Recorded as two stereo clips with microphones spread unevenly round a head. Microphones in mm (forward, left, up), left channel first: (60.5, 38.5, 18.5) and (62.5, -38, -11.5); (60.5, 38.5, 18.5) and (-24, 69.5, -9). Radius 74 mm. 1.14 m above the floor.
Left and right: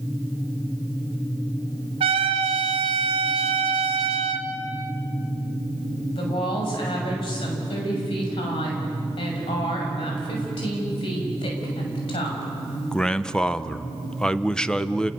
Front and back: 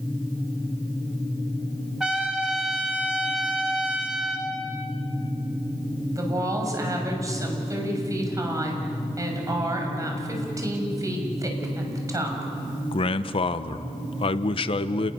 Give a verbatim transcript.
The walls average some thirty feet high and are about fifteen feet thick at the top. Grandfather, I wish I lived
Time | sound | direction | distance
2.0 | a trumpet | 110° right | 2 m
6.1 | a woman speaking | 105° left | 6.5 m
12.9 | a man speaking | 5° right | 0.9 m